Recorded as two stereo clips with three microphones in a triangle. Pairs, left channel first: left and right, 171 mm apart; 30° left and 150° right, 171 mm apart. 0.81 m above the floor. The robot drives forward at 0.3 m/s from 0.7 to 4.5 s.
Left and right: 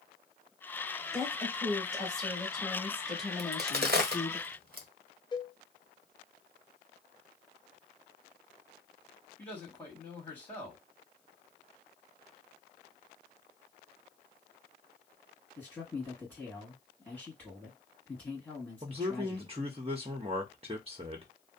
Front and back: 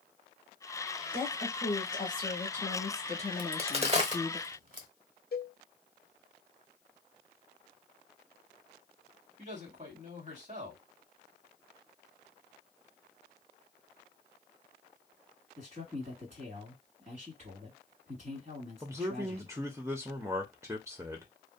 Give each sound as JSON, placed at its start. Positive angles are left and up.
{"t": 1.1, "sound": "a woman speaking", "azimuth_deg": 0, "distance_m": 1.8}
{"t": 3.4, "sound": "a crack", "azimuth_deg": -90, "distance_m": 0.7}
{"t": 5.3, "sound": "a cowbell", "azimuth_deg": 30, "distance_m": 0.5}
{"t": 9.4, "sound": "a man speaking", "azimuth_deg": 170, "distance_m": 1.8}
{"t": 15.6, "sound": "a man speaking", "azimuth_deg": 170, "distance_m": 2.0}
{"t": 18.8, "sound": "a man speaking", "azimuth_deg": -90, "distance_m": 0.7}